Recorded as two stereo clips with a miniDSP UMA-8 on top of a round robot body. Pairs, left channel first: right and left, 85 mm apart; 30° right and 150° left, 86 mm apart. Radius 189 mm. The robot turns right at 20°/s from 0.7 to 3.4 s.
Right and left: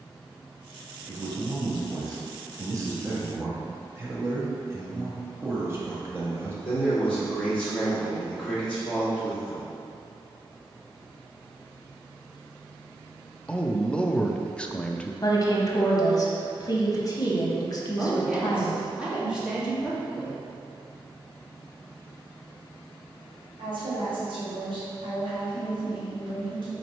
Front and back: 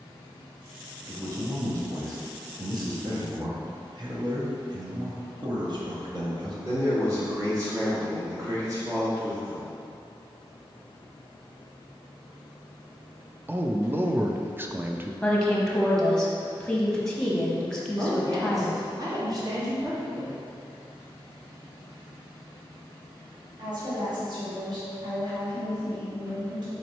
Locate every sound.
1.1 s a man speaking: 100° left, 1.4 m; by 6.5 s 145° left, 1.4 m
6.7 s a man speaking: 175° left, 1.6 m
13.5 s a man speaking: 160° right, 0.6 m
15.2 s a woman speaking: 110° right, 1.1 m
18.0 s a woman speaking: 165° left, 1.5 m
23.6 s a woman speaking: 115° left, 2.0 m